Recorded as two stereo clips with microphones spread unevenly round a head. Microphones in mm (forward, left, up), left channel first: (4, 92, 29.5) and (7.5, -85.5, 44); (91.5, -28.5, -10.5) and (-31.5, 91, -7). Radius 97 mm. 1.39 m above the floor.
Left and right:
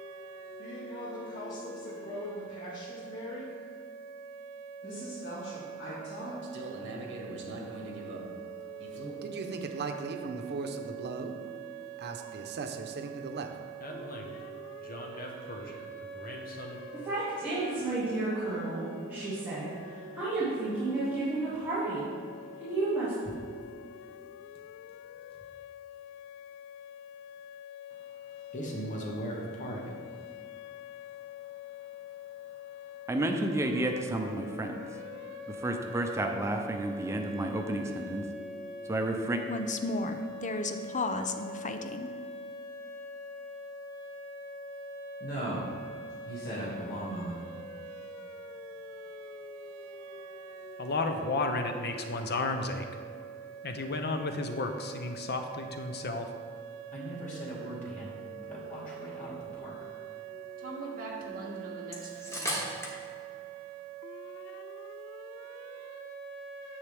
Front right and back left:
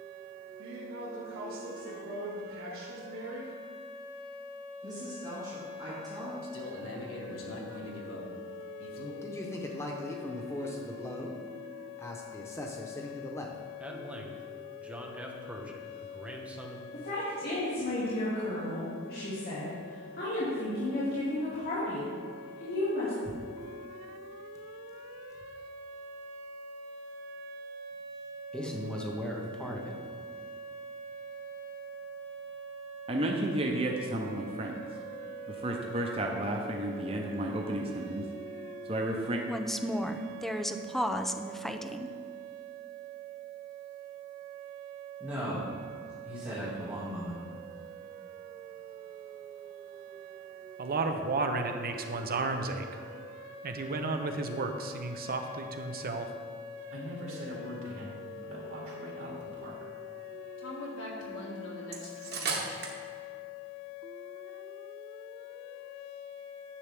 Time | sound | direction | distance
0.6 | a woman speaking | 145° left | 1.7 m
4.8 | a woman speaking | 70° left | 3.5 m
6.4 | a man speaking | 65° right | 1.9 m
9.2 | a man speaking | 120° right | 0.8 m
13.8 | a man speaking | 55° left | 1.3 m
16.9 | a woman speaking | 10° right | 2.5 m
23.2 | tearing paper | 30° left | 1.1 m
28.5 | a man speaking | 40° left | 1.4 m
33.1 | a man speaking | 165° right | 0.6 m
39.5 | a woman speaking | 45° left | 0.6 m
45.2 | a man speaking | 55° left | 2 m
50.8 | a man speaking | 105° left | 0.8 m
56.9 | a man speaking | 140° left | 2.5 m
60.6 | a woman speaking | 45° right | 2 m
61.9 | cutlery clinking | 170° left | 1.1 m